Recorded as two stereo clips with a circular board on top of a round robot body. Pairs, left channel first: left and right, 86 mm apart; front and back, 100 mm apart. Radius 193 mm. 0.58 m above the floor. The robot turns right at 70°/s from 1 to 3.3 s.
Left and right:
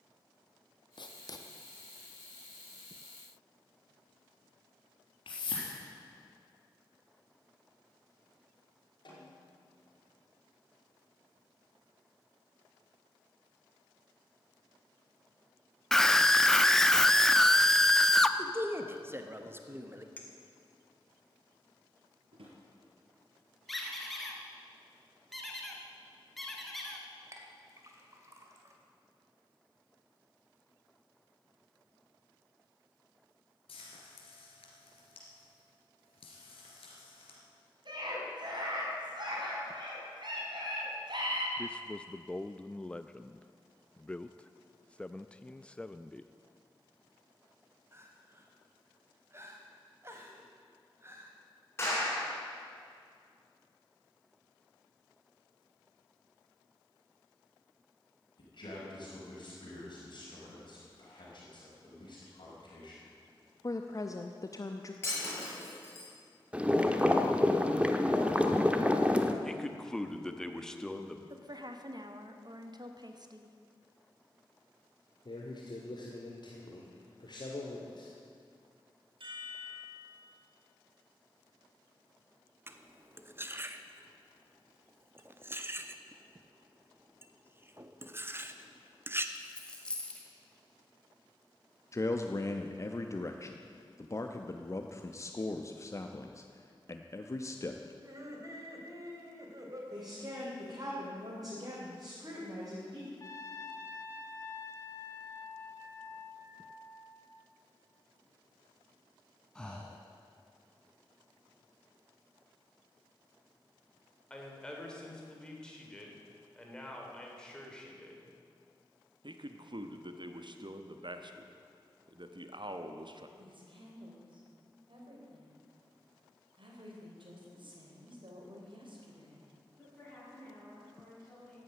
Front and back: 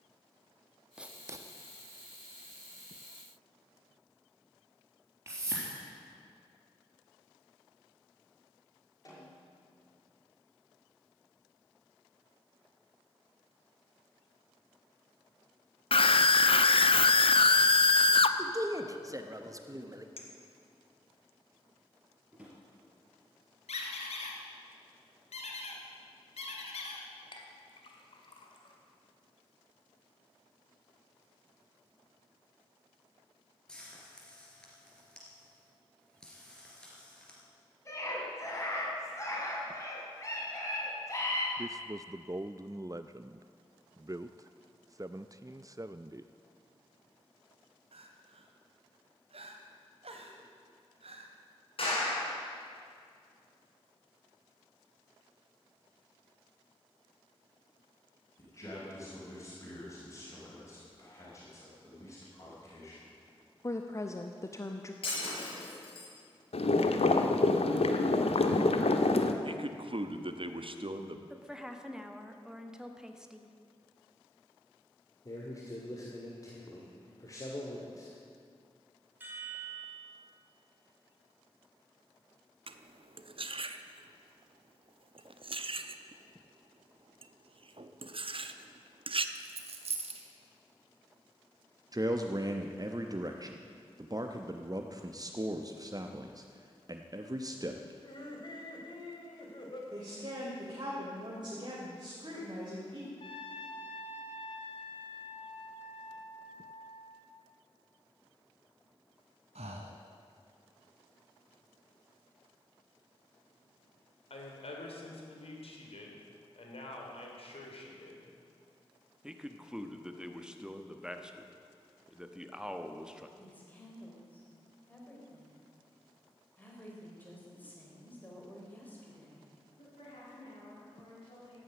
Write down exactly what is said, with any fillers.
Said Ruggles gloomily. This was the Golden Legend, built seventeen seventy. For the present, the term dr- He concluded that they were still in the... But for half an hour, or until Pasty. There he stood listening intently for several minutes. Trails ran in every direction. The bark had been rubbed from scores of saplings, and every step... They scanned the cabin once again, scrutinizing each... I have ever since believed she did, and now I am sure she did. He concluded that they were still in the basket. That the owl was trying. It's candles. Everything. Everything just the same as though it were yesterday. But for half an hour or until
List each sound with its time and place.
1.0 s writing: 100° left, 1.2 m; by 1.5 s 135° left, 1.2 m
5.3 s a whoosh: 115° left, 3.5 m
9.1 s a snare drum: 55° left, 5.5 m
15.9 s a scream: 5° left, 1.1 m
18.4 s a man speaking: 140° right, 1.5 m
20.2 s a clink: 15° left, 2 m
22.3 s a drawer: 100° right, 4 m
23.7 s a squeak: straight ahead, 1.6 m
27.3 s a clink: 35° right, 2 m
33.7 s frying: 80° left, 2.5 m
37.9 s a scream: 60° right, 5.5 m
41.6 s a man speaking: 155° left, 0.6 m
47.9 s crying: 155° right, 1.0 m
51.8 s a clap: 25° left, 7 m
58.4 s a man speaking: 60° left, 5.5 m
63.6 s a woman speaking: 50° left, 1.0 m
65.0 s breaking glass: 25° left, 6 m
66.5 s boiling: 15° right, 1.1 m
69.4 s a man speaking: 170° left, 1.3 m
71.3 s a woman speaking: 95° right, 1.6 m
75.2 s a man speaking: 55° left, 2.0 m
79.2 s a chime: 110° right, 5.5 m
82.7 s cutlery clinking: 155° right, 0.8 m
89.3 s a dropped coin: 170° left, 1.6 m
91.9 s a man speaking: 135° left, 0.9 m
98.0 s laughter: 45° right, 3.5 m
99.9 s a woman speaking: 135° right, 3 m
103.2 s a trumpet: 35° left, 0.8 m
109.5 s breathing: 170° left, 0.9 m
114.3 s a woman speaking: 10° left, 3.5 m
119.2 s a man speaking: 100° right, 1.1 m
123.4 s a woman speaking: 75° right, 4 m
129.8 s a woman speaking: 5° left, 6.5 m